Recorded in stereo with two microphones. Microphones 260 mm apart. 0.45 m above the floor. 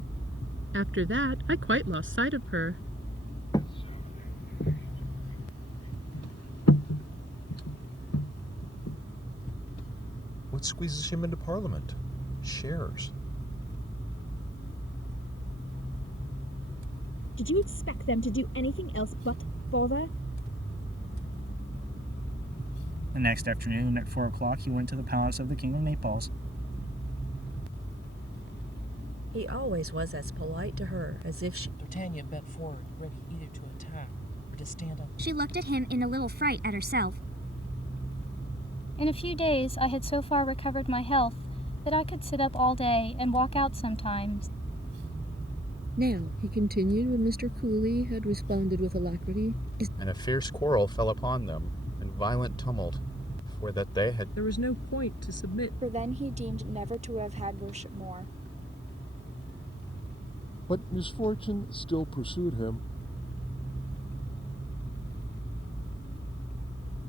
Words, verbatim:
After that, I quite lost sight of her. What squeezes him into Parliament? Shares. Did you expect them to do anything else but bother? The next afternoon, at four o'clock, he went to the palace of the King of Naples. He always was as polite to her as if she... D'Artagnan bent forward, ready either to attack or to stand up. She looked at him in a little fright at herself. In a few days, I had so far recovered my health that I could sit up all day and walk out sometimes. Now, he continued when Mister Cooley had responded with alacrity, is... And a fierce quarrel fell upon them, and violent tumult, for that they had... There was no point to submit. For then he deemed never to have had worship more. But misfortune still pursued him.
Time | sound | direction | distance
0.7 | a woman speaking | 50° right (ahead or behind) | ?
3.5 | footsteps | 15° left (ahead or behind) | ?
10.5 | a man speaking | 15° left (ahead or behind) | ?
17.4 | a woman speaking | 55° left (ahead or behind) | ?
23.1 | a man speaking | 40° right (ahead or behind) | ?
29.3 | a woman speaking | 60° right (ahead or behind) | ?
31.8 | a woman speaking | 35° left (ahead or behind) | ?
35.2 | a woman speaking | 40° right (ahead or behind) | ?
39.0 | a woman speaking | 25° left (ahead or behind) | ?
46.0 | a woman speaking | 40° right (ahead or behind) | ?
50.0 | a man speaking | 15° left (ahead or behind) | ?
54.4 | a woman speaking | 80° left | ?
55.8 | a woman speaking | 25° right (ahead or behind) | ?
60.7 | a man speaking | 20° left (ahead or behind) | ?